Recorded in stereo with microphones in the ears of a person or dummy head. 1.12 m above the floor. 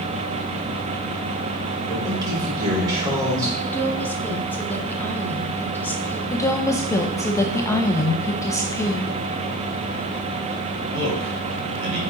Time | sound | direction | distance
1.9 | a man speaking | 20° right (ahead or behind) | 4 m
3.6 | a woman speaking | 10° left (ahead or behind) | 1.4 m
6.3 | a woman speaking | 15° left (ahead or behind) | 0.8 m
10.9 | a man speaking | 70° right (ahead or behind) | 3.5 m